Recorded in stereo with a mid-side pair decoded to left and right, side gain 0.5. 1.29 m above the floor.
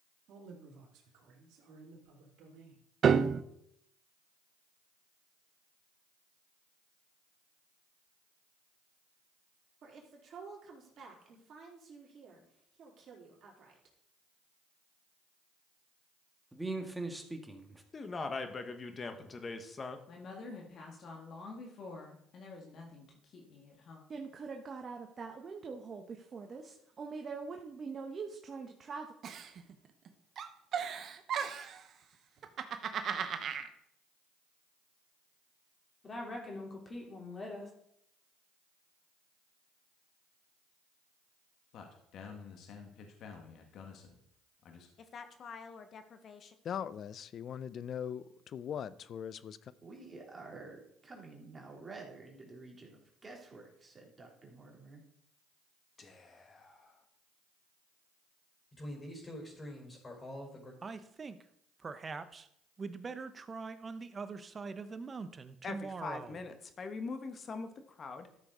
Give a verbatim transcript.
All LibriVox recordings are in the public domain. For if the troll comes back and finds you here, he'll kill you outright. The being finished speaking. Do not, I beg of you, dampen today's sun. My mother had passed on long before, and there was nothing to keep me at home. Jin could have got out of that window hole before this, only there wouldn't be no use trying to travel. But I reckon Uncle Pete won't let us. But down in the Sandpitch Valley at Gunnison, I just... If that trial or deprivation... Doubtless, he wanted to know to what tourists was coming. We are coming now rather into the region of guesswork, said Doctor Mortimer. Damn. Between these two extremes are all of the... Gr I think, perhaps, we'd better try on the other side of the mountain tomorrow. Every five minutes, by removing some of the crowd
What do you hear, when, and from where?
0.3 s a man speaking: 65° right, 2.5 m; by 2.9 s 75° right, 4 m
3.0 s a piano: 45° right, 0.7 m
9.8 s a woman speaking: 50° right, 4 m
16.5 s a man speaking: 5° right, 1.9 m
17.9 s a man speaking: 30° left, 1.5 m
20.1 s a woman speaking: 55° left, 2 m
24.1 s a woman speaking: 35° right, 1.2 m
29.2 s a giggle: 50° right, 1.1 m
36.0 s a woman speaking: 30° left, 4 m
41.7 s a man speaking: 65° left, 2.0 m
45.0 s a woman speaking: 50° left, 1.4 m
46.6 s a man speaking: 55° left, 0.5 m
49.8 s a man speaking: 25° right, 3.5 m
56.0 s whispering: 40° left, 2.5 m
58.7 s a man speaking: 30° left, 5 m
60.8 s a man speaking: 30° right, 1.0 m
65.6 s a woman speaking: 40° left, 1.4 m